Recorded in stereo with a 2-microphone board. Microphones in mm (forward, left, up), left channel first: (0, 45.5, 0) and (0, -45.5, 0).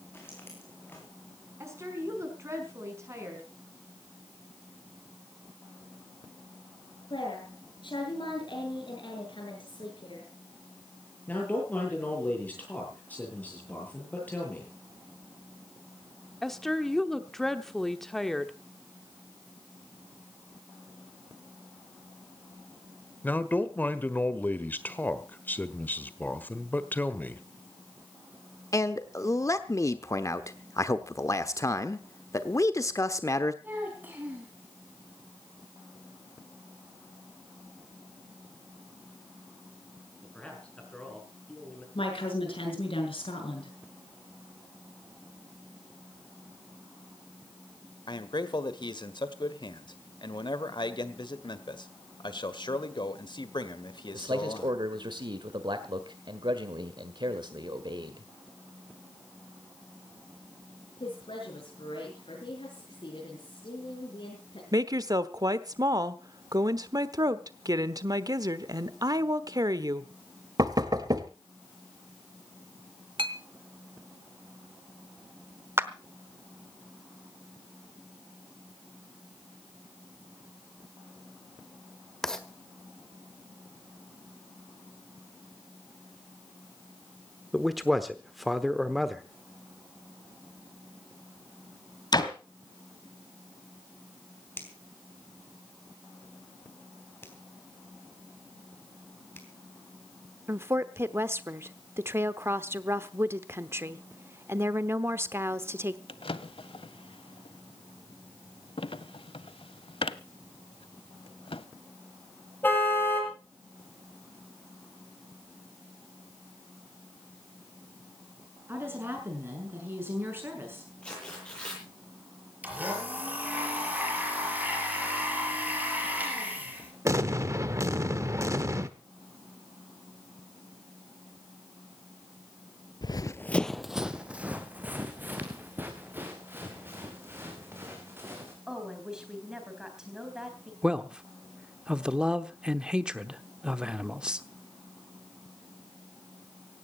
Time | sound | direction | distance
0.1 | footsteps | 25° left (ahead or behind) | 7 m
1.6 | a woman speaking | 30° right (ahead or behind) | 5.5 m
7.1 | a woman speaking | 60° left (ahead or behind) | 7.5 m
11.3 | a man speaking | 20° left (ahead or behind) | 9 m
16.4 | a woman speaking | 5° left (ahead or behind) | 1.3 m
23.2 | a man speaking | 20° left (ahead or behind) | 1.5 m
28.7 | a man speaking | 35° left (ahead or behind) | 1.0 m
33.6 | a child speaking | 20° right (ahead or behind) | 3.5 m
40.2 | a man speaking | 10° left (ahead or behind) | 5.5 m
42.0 | a woman speaking | 75° left (ahead or behind) | 6.5 m
48.1 | a man speaking | 60° left (ahead or behind) | 1.7 m
54.1 | a man speaking | 55° right (ahead or behind) | 1.7 m
61.0 | a woman speaking | 80° left | 6 m
64.7 | a woman speaking | 45° right (ahead or behind) | 1.1 m
70.6 | knocking | 45° right (ahead or behind) | 1.4 m
73.2 | a clink | 65° right (ahead or behind) | 1.5 m
75.8 | a clap | 25° right (ahead or behind) | 1.0 m
82.2 | writing | 5° left (ahead or behind) | 1.7 m
87.5 | a man speaking | centre (ahead or behind) | 1.0 m
92.1 | a door slam | 50° left (ahead or behind) | 2.0 m
94.6 | a finger snap | 25° left (ahead or behind) | 3.5 m
100.5 | a woman speaking | 25° right (ahead or behind) | 1.0 m
106.1 | a drawer | 80° left | 0.7 m
112.6 | a car horn | 20° left (ahead or behind) | 6.5 m
118.7 | a woman speaking | 25° right (ahead or behind) | 6.5 m
121.0 | tearing paper | 10° left (ahead or behind) | 9.5 m
122.6 | a blender | 15° right (ahead or behind) | 5.5 m
127.0 | an explosion | 35° right (ahead or behind) | 1.0 m
133.0 | running footsteps | 50° left (ahead or behind) | 0.6 m
138.7 | a woman speaking | 5° right (ahead or behind) | 4 m
140.8 | a man speaking | 10° right (ahead or behind) | 1.0 m